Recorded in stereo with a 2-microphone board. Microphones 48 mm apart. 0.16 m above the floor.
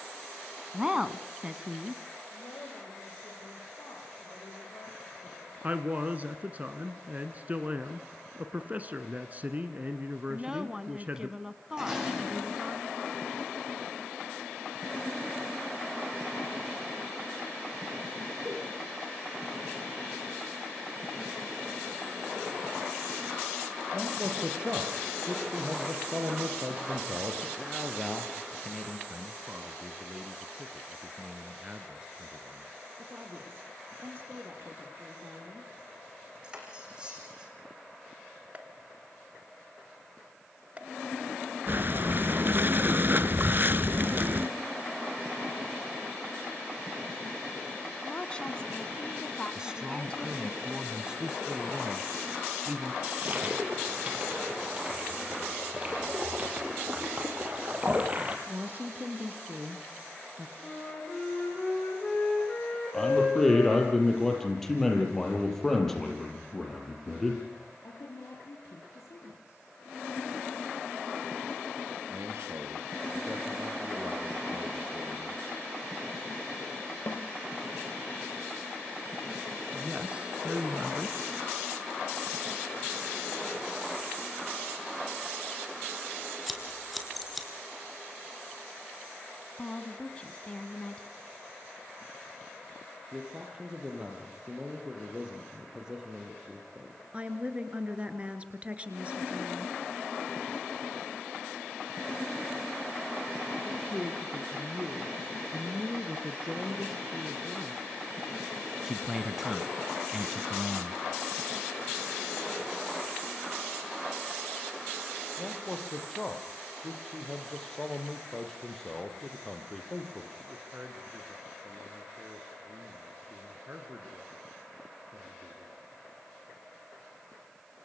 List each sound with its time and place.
0.7 s a woman speaking: 15° right (ahead or behind), 1.2 m
2.3 s a woman speaking: 75° left (ahead or behind), 9 m
5.6 s a man speaking: 35° right (ahead or behind), 1.5 m
10.3 s a woman speaking: 15° right (ahead or behind), 1.0 m
11.8 s dishes clattering: 15° right (ahead or behind), 6.5 m
18.4 s a giggle: 75° right (ahead or behind), 5.5 m
23.9 s a man speaking: 25° right (ahead or behind), 3.5 m
27.6 s a man speaking: 10° left (ahead or behind), 2.5 m
29.1 s a man speaking: 25° right (ahead or behind), 1.5 m
33.0 s a woman speaking: 50° right (ahead or behind), 5 m
36.4 s cutlery clinking: 20° right (ahead or behind), 4.5 m
38.5 s a pop: 30° right (ahead or behind), 1.5 m
41.7 s breathing: 45° right (ahead or behind), 0.5 m
48.0 s a woman speaking: 20° left (ahead or behind), 1.4 m
49.5 s a man speaking: 20° right (ahead or behind), 1.3 m
53.0 s a toilet flushing: 25° right (ahead or behind), 3.5 m
58.5 s a woman speaking: 40° right (ahead or behind), 3.5 m
60.6 s a flute: 25° left (ahead or behind), 8 m
62.9 s a man speaking: 10° left (ahead or behind), 6 m
67.8 s a woman speaking: 75° left (ahead or behind), 5.5 m
72.1 s a man speaking: 65° right (ahead or behind), 3.5 m
77.1 s a snare drum: 45° left (ahead or behind), 4.5 m
79.7 s a man speaking: 25° right (ahead or behind), 1.5 m
86.5 s scissors: centre (ahead or behind), 2.5 m
89.6 s a woman speaking: 20° left (ahead or behind), 1.7 m
93.1 s a man speaking: 15° right (ahead or behind), 4.5 m
97.1 s a woman speaking: 30° right (ahead or behind), 2.5 m
103.6 s a woman speaking: 5° right (ahead or behind), 2 m
108.8 s a man speaking: 10° right (ahead or behind), 1.1 m
115.4 s a man speaking: 10° left (ahead or behind), 4 m
120.4 s a man speaking: 35° right (ahead or behind), 3 m